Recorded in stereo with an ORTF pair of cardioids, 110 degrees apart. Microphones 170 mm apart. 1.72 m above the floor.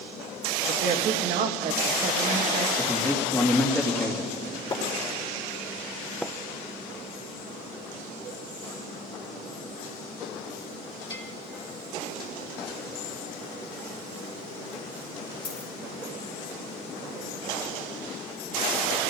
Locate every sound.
0.7 s a woman speaking: 60° right, 1.7 m
2.8 s a man speaking: 15° left, 3 m
4.7 s a splash: 30° left, 4 m
6.2 s a splash: 5° left, 0.6 m
11.1 s a bell: 30° left, 5 m
15.4 s a dropped coin: 65° left, 4.5 m